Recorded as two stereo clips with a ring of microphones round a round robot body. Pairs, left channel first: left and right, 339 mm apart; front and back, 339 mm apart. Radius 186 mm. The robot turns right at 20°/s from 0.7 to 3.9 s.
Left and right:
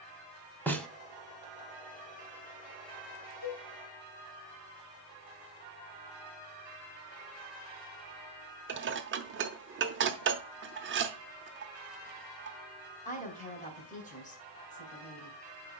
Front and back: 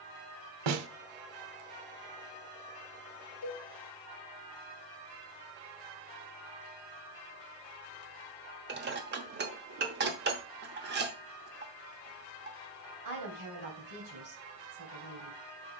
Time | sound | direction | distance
0.7 | a snare drum | 175° left | 0.9 m
3.4 | a cowbell | 35° left | 1.2 m
8.7 | dishes clattering | 130° right | 0.8 m
13.1 | a woman speaking | 155° left | 2.5 m